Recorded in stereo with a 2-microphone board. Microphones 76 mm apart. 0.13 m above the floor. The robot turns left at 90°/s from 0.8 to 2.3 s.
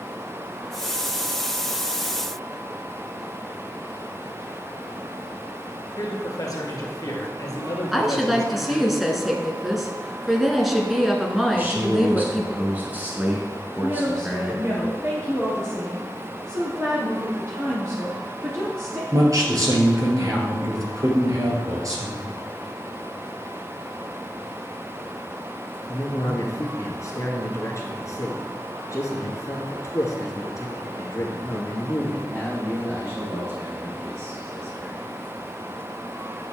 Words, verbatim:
I should like to see you, says Saint Nicholas, for then I should be of a mind to believe what people... Slate, no, sir, no, thank you all the same. So glad we were your time, sir, but don't stay... Much the same thing happened with Pudd'nhead Wilson. Moving on their feet now, staring in the direction of the city, Jason had felt a twist as the detective had driven home and knew. And the international laws had been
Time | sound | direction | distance
6.0 | a man speaking | 55° left (ahead or behind) | 2.0 m
7.9 | a woman speaking | centre (ahead or behind) | 1.3 m
11.5 | a man speaking | 25° right (ahead or behind) | 1.1 m
13.8 | a woman speaking | 35° right (ahead or behind) | 2.0 m
19.1 | a man speaking | 50° right (ahead or behind) | 2.5 m
25.9 | a man speaking | 45° left (ahead or behind) | 1.9 m
32.3 | a man speaking | 40° right (ahead or behind) | 3 m